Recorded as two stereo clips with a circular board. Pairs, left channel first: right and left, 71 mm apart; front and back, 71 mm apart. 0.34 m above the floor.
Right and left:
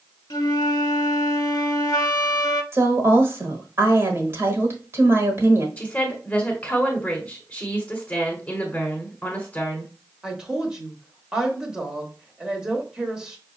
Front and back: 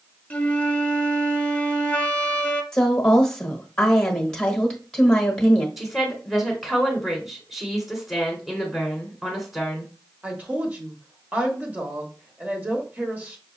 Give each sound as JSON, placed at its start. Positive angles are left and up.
{"t": 0.3, "sound": "a flute", "azimuth_deg": -70, "distance_m": 0.5}
{"t": 2.7, "sound": "a woman speaking", "azimuth_deg": 75, "distance_m": 1.1}
{"t": 5.8, "sound": "a woman speaking", "azimuth_deg": -95, "distance_m": 1.3}
{"t": 10.2, "sound": "a woman speaking", "azimuth_deg": 155, "distance_m": 1.0}